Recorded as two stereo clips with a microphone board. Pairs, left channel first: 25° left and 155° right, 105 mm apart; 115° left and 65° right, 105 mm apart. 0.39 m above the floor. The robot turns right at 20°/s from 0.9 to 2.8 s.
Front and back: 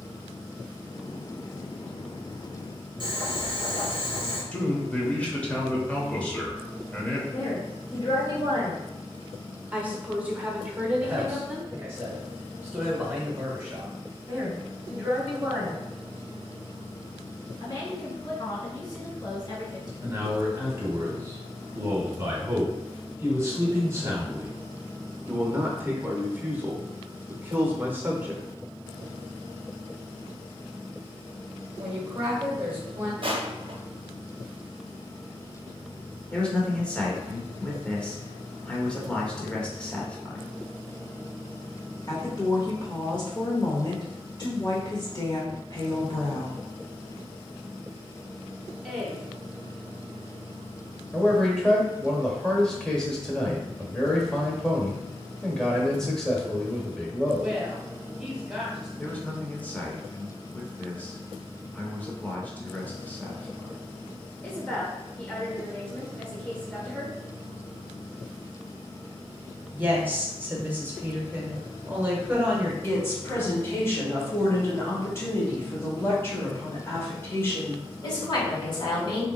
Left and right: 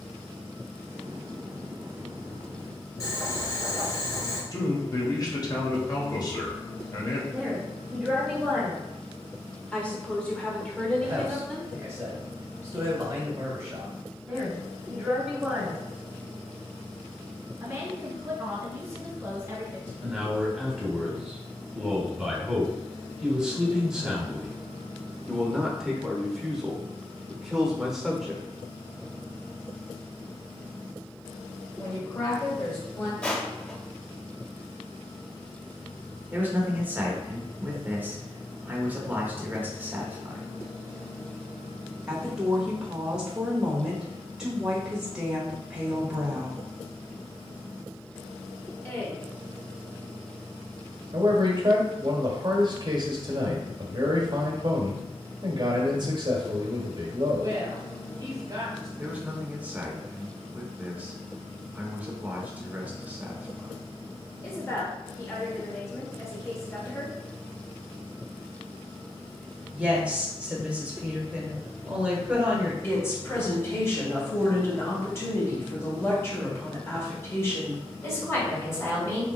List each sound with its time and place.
3.0 s boiling: 55° left, 1.6 m
4.5 s a man speaking: 95° left, 1.0 m
7.3 s a woman speaking: 20° left, 1.2 m
9.7 s a woman speaking: 165° left, 1.0 m
11.0 s a man speaking: 105° right, 1.0 m
14.3 s a woman speaking: 135° right, 1.2 m
17.6 s a woman speaking: 5° right, 2.0 m
20.0 s a man speaking: 145° right, 1.1 m
25.3 s a man speaking: 150° right, 0.9 m
31.8 s a woman speaking: 140° left, 1.3 m
33.2 s crushing: 170° right, 0.6 m
36.3 s a man speaking: 35° right, 0.9 m
42.1 s a woman speaking: 10° left, 1.0 m
48.9 s a woman speaking: 120° left, 1.4 m
51.1 s a man speaking: 60° right, 1.2 m
57.4 s a woman speaking: 75° right, 1.6 m
59.0 s a man speaking: 20° right, 0.8 m
64.4 s a woman speaking: 85° left, 1.0 m
69.7 s a woman speaking: 125° right, 1.0 m
72.8 s a woman speaking: 70° left, 1.5 m
78.0 s a woman speaking: 55° left, 1.9 m